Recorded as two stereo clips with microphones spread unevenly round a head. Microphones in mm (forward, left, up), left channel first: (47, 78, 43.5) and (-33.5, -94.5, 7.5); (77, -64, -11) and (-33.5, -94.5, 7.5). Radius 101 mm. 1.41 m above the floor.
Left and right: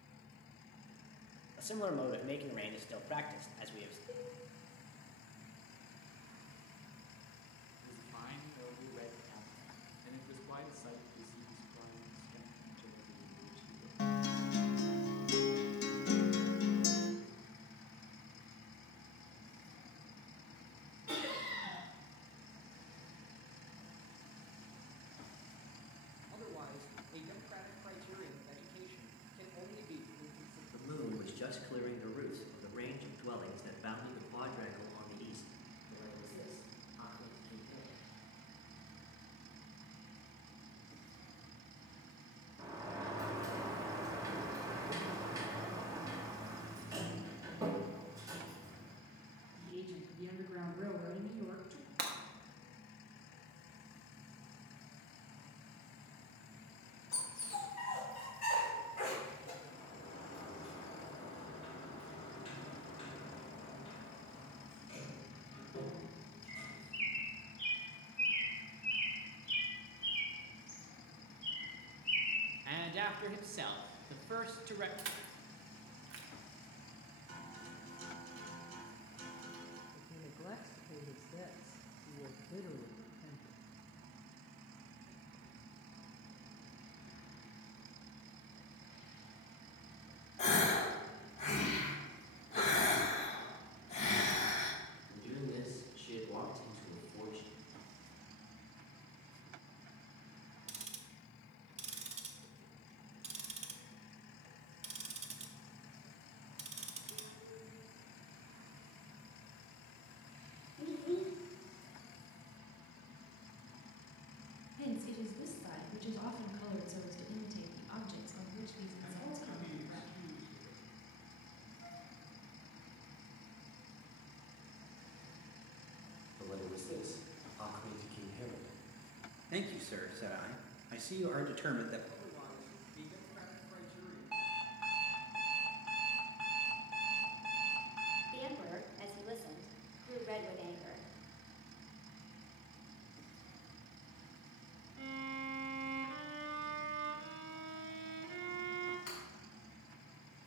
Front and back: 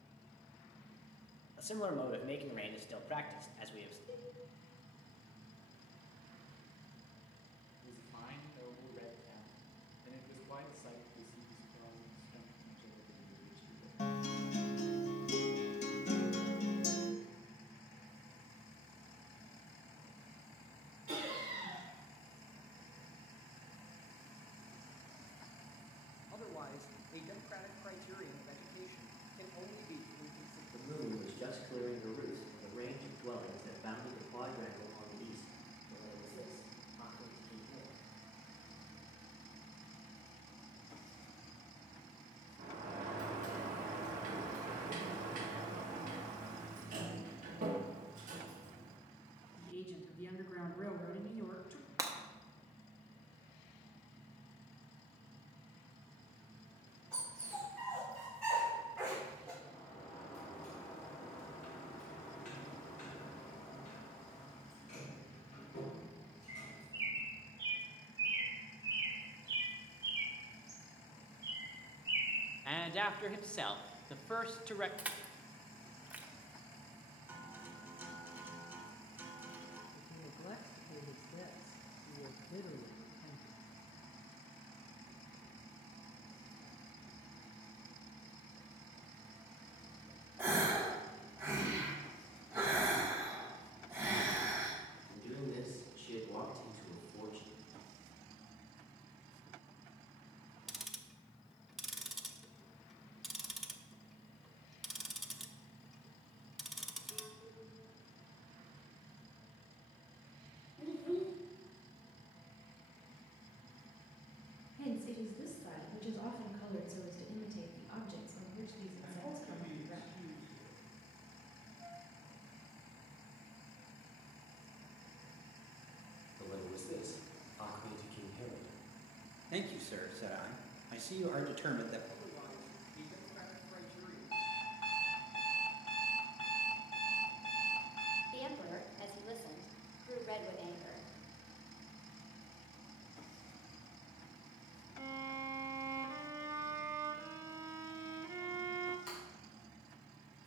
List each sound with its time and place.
1.6 s a man speaking: straight ahead, 0.8 m
4.1 s a cowbell: 15° right, 2.5 m
7.8 s a man speaking: 40° left, 0.8 m
14.0 s a guitar: 25° left, 0.5 m
21.1 s laughter: 160° left, 2.5 m
26.3 s a man speaking: 50° right, 0.8 m
30.7 s a man speaking: 90° left, 1.0 m
35.9 s a man speaking: 65° left, 1.1 m
42.6 s a sliding door: straight behind, 0.8 m
49.6 s a woman speaking: 45° right, 1.5 m
52.0 s breaking glass: 145° right, 0.8 m
57.1 s a dog barking: 105° left, 2.5 m
59.6 s a sliding door: 5° left, 1.6 m
66.5 s a bird: 140° left, 1.0 m
72.7 s a man speaking: 70° right, 0.7 m
75.0 s crushing: 95° right, 0.8 m
77.3 s a guitar: 110° right, 1.4 m
79.9 s a woman speaking: 10° right, 0.5 m
85.1 s footsteps: 70° left, 1.7 m; by 90.2 s 25° left, 6.5 m
90.4 s a gasp: 120° left, 0.9 m
95.1 s a man speaking: 10° left, 2.5 m
100.7 s ticking: 70° right, 0.8 m
107.4 s a cowbell: 30° left, 3.5 m
110.8 s a child speaking: 105° left, 0.7 m
114.8 s a woman speaking: 65° left, 1.3 m
119.0 s a man speaking: 115° left, 1.5 m
121.8 s a flute: 115° left, 1.1 m
126.4 s a man speaking: 20° right, 2.5 m
129.5 s a man speaking: 170° right, 0.7 m
132.1 s a man speaking: straight ahead, 2.5 m
134.3 s an alarm clock: 20° right, 1.1 m
138.3 s a woman speaking: 35° right, 1.3 m
145.0 s a violin: 95° right, 0.8 m
149.1 s breaking glass: 55° left, 3.5 m